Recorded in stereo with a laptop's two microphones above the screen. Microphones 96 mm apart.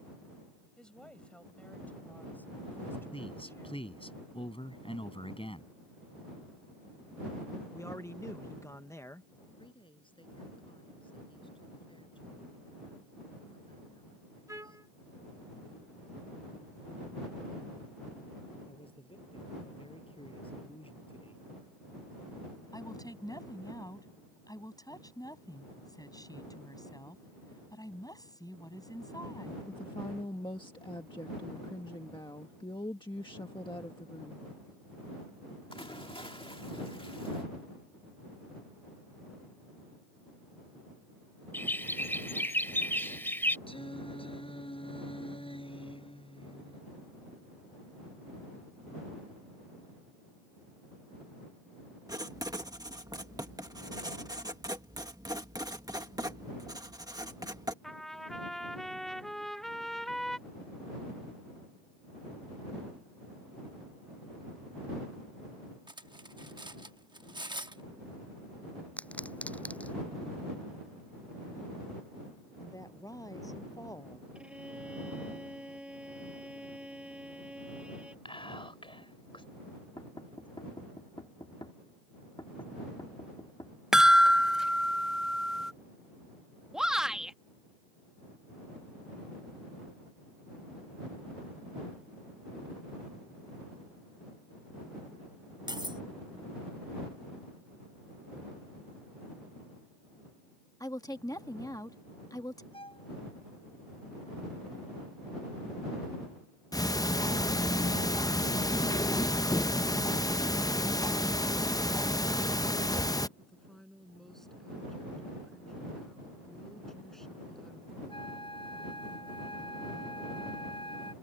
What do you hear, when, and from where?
0.8 s a woman speaking: 10° left (ahead or behind); by 3.9 s 30° left (ahead or behind)
3.1 s a man speaking: 80° left
7.7 s a man speaking: 30° left (ahead or behind)
9.6 s a woman speaking: 65° left (ahead or behind)
14.5 s a trumpet: 35° right (ahead or behind)
18.7 s a man speaking: 85° left
22.7 s a woman speaking: 40° left (ahead or behind)
29.7 s a woman speaking: 60° left (ahead or behind)
35.7 s a splash: 75° left (ahead or behind)
41.5 s a bird: 25° left (ahead or behind)
43.7 s singing: 75° left (ahead or behind)
52.1 s writing: 45° right (ahead or behind)
57.8 s a trumpet: 5° left (ahead or behind)
65.9 s cutlery clinking: 55° right (ahead or behind)
69.0 s a pop: 15° left (ahead or behind)
72.6 s a woman speaking: 40° left (ahead or behind)
74.3 s a violin: 10° right (ahead or behind)
78.2 s whispering: 70° left (ahead or behind)
80.0 s knocking: 55° left (ahead or behind)
83.9 s a chime: 5° right (ahead or behind)
86.7 s a shout: 5° right (ahead or behind)
95.7 s cutlery clinking: 55° right (ahead or behind)
100.8 s a woman speaking: 40° left (ahead or behind)
102.7 s a violin: 80° left
106.7 s ticking: 40° left (ahead or behind)
113.4 s a woman speaking: 5° left (ahead or behind)
118.1 s a flute: 70° left (ahead or behind)